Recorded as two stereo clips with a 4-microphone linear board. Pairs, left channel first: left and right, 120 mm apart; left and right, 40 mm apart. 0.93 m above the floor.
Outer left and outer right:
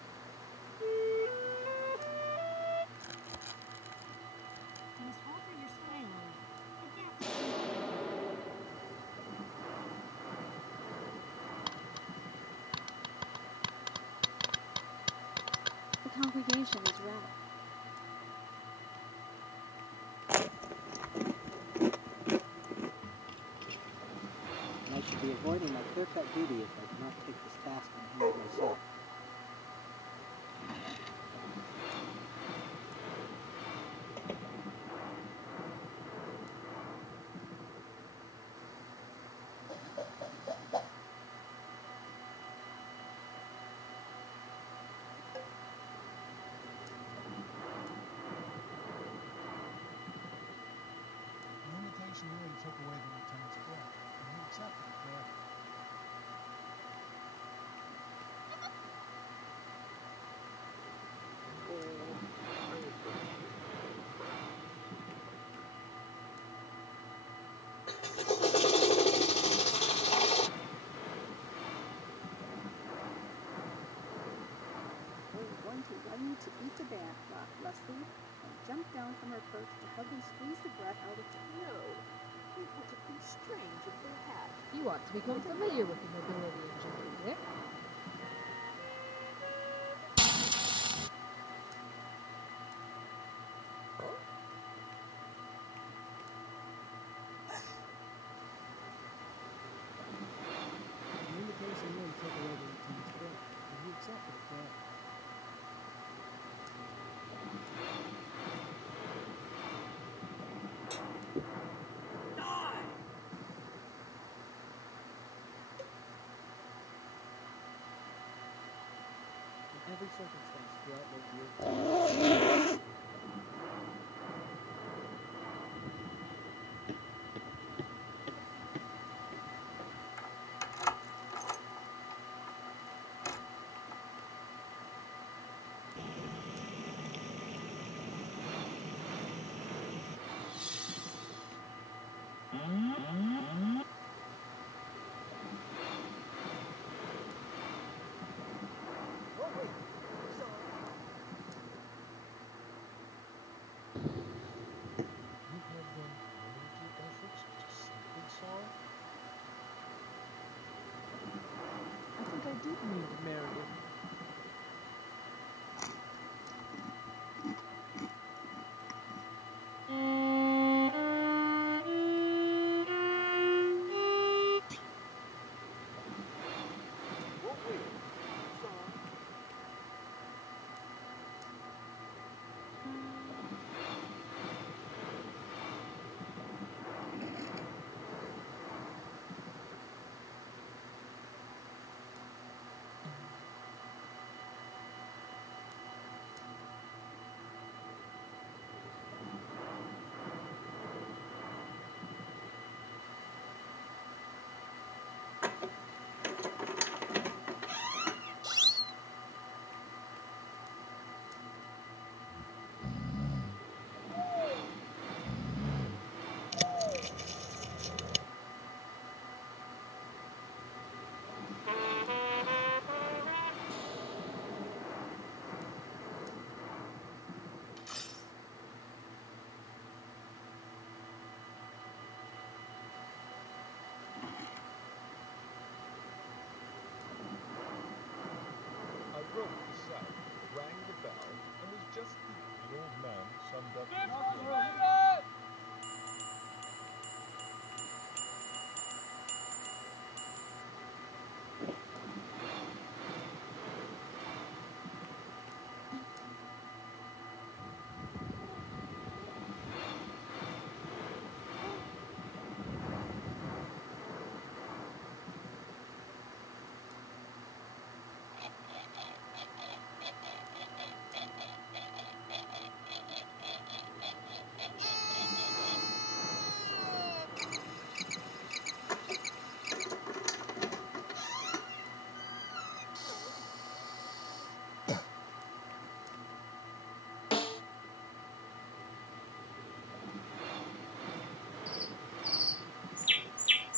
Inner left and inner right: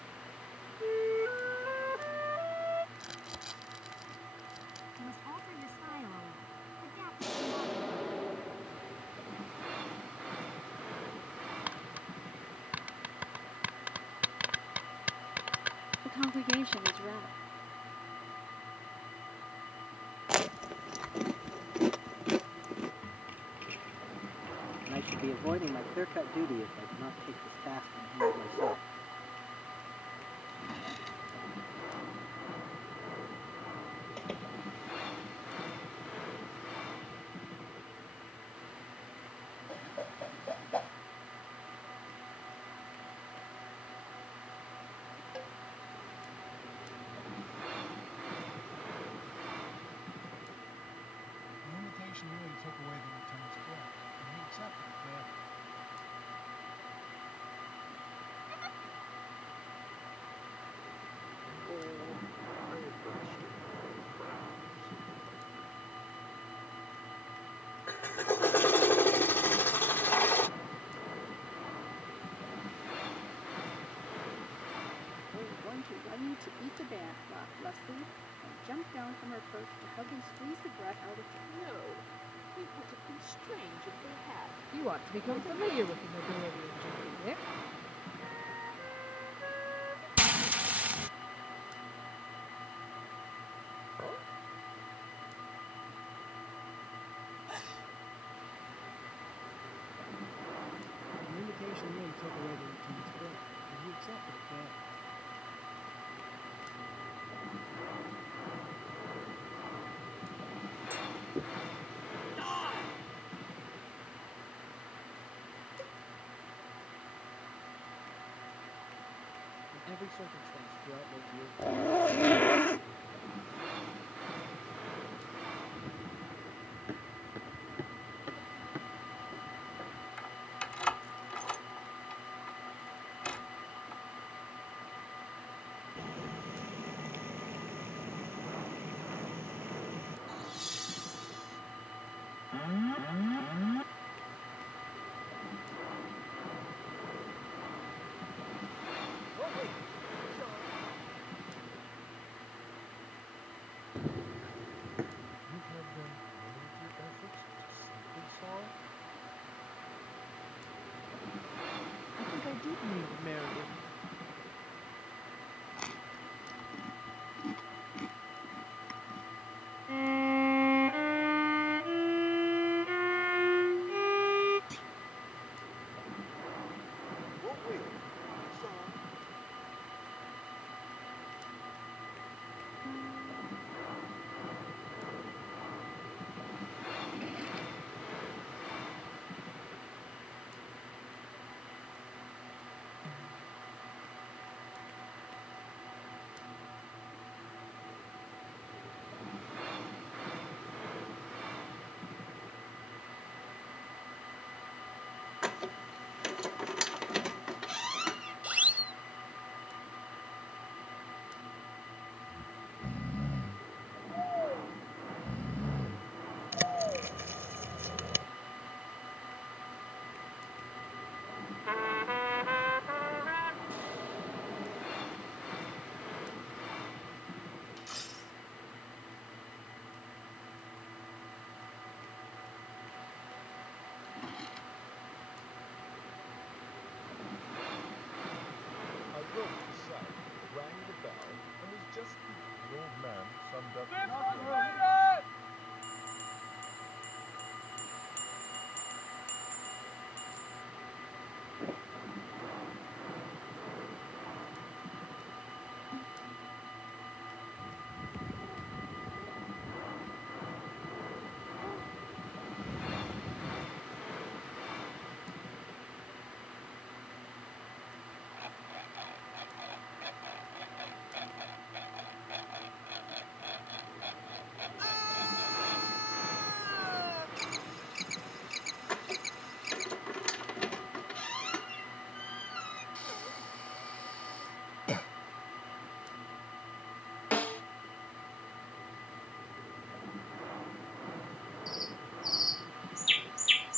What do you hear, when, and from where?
0.8 s a flute: 75° right (ahead or behind)
3.0 s crumpling: 20° right (ahead or behind)
5.0 s a woman speaking: 70° right (ahead or behind)
7.2 s an explosion: 5° left (ahead or behind)
11.7 s tapping: 45° right (ahead or behind)
16.1 s a woman speaking: 35° right (ahead or behind)
20.3 s chewing: 20° right (ahead or behind)
23.0 s a rattle: 45° right (ahead or behind)
24.9 s a man speaking: 55° right (ahead or behind)
28.2 s a dog barking: 75° right (ahead or behind)
30.5 s a drawer: 5° left (ahead or behind)
34.2 s a door slam: 20° left (ahead or behind)
39.7 s a whoosh: 40° left (ahead or behind)
45.4 s a cowbell: 25° right (ahead or behind)
51.6 s a man speaking: 30° left (ahead or behind)
58.5 s a giggle: 40° right (ahead or behind)
61.5 s a man speaking: 10° right (ahead or behind)
67.9 s a drill: 65° left (ahead or behind)
75.3 s a woman speaking: 25° right (ahead or behind)
81.5 s a woman speaking: 25° right (ahead or behind)
84.7 s a woman speaking: 35° right (ahead or behind)
88.2 s a flute: 80° right
90.2 s frying: 40° right (ahead or behind)
94.0 s a clink: 35° right (ahead or behind)
97.5 s a sneeze: 25° right (ahead or behind)
101.3 s a man speaking: 25° right (ahead or behind)
110.9 s a clunk: 60° right (ahead or behind)
112.4 s a shout: 20° left (ahead or behind)
115.8 s a cowbell: 55° right (ahead or behind)
119.7 s a man speaking: 25° left (ahead or behind)
121.6 s a zipper: 50° left (ahead or behind)
125.8 s running footsteps: 80° right; by 130.1 s 85° right
130.2 s keys jangling: 30° left (ahead or behind)
136.0 s boiling: 80° right
140.3 s laughter: 10° right (ahead or behind)
142.5 s an alarm: 65° left (ahead or behind)
149.4 s a man speaking: 35° right (ahead or behind)
153.9 s running footsteps: 40° right (ahead or behind); by 155.4 s 70° right (ahead or behind)
155.5 s a man speaking: 65° right (ahead or behind)
162.2 s a woman speaking: 30° left (ahead or behind)
165.7 s chewing: 30° left (ahead or behind)
169.9 s a violin: 45° right (ahead or behind)
174.7 s a clunk: centre (ahead or behind)
177.4 s a man speaking: 20° left (ahead or behind)
182.8 s a guitar: 15° left (ahead or behind)
187.0 s a drawer: 25° right (ahead or behind)
193.1 s a snare drum: 40° right (ahead or behind)
205.4 s a squeak: 15° right (ahead or behind)
208.4 s a siren: 35° right (ahead or behind)
212.3 s snoring: 45° left (ahead or behind)
216.5 s a bird: 80° right
221.7 s a trumpet: 65° right (ahead or behind)
223.7 s an explosion: 50° right (ahead or behind)
227.8 s a dropped coin: 5° left (ahead or behind)
234.0 s a drawer: 20° left (ahead or behind)
239.1 s a man speaking: centre (ahead or behind)
242.6 s a man speaking: 70° right (ahead or behind)
243.9 s a shout: 55° left (ahead or behind)
245.8 s a bell: 70° left (ahead or behind)
251.6 s a thud: 60° right (ahead or behind)
255.9 s a snare drum: 55° right (ahead or behind)
257.6 s a bird: 15° right (ahead or behind)
268.3 s an alarm clock: 60° right (ahead or behind)
274.8 s a scream: 80° right
277.4 s an alarm: centre (ahead or behind)
278.9 s a squeak: 30° left (ahead or behind)
282.9 s breathing: 35° left (ahead or behind)
287.3 s a snare drum: 45° left (ahead or behind)
291.7 s a bird: 10° right (ahead or behind)